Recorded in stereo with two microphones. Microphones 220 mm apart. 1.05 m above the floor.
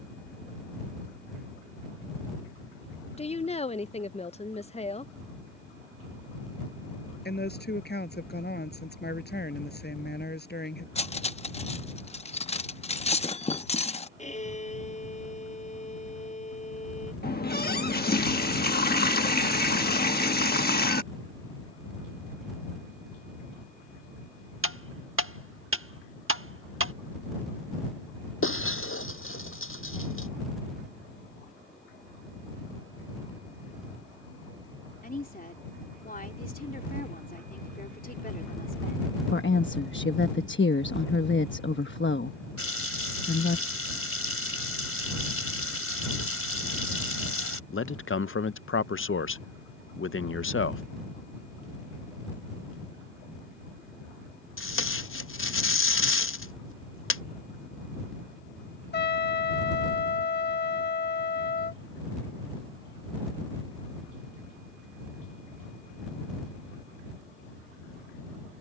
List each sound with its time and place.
3.2 s a woman speaking: 30° left (ahead or behind)
7.2 s a woman speaking: 50° left (ahead or behind)
10.9 s cutlery clinking: 30° left (ahead or behind)
14.2 s a violin: 35° left (ahead or behind)
17.2 s a running tap: 45° left (ahead or behind)
24.6 s cutlery clinking: 70° right (ahead or behind)
28.4 s breaking glass: 70° left (ahead or behind)
35.0 s a woman speaking: 40° left (ahead or behind)
39.3 s a woman speaking: 60° left (ahead or behind)
42.6 s a running tap: 85° left
47.7 s a man speaking: 70° left (ahead or behind)
54.6 s tape being pulled: 70° left (ahead or behind)
58.9 s a trumpet: 50° left (ahead or behind)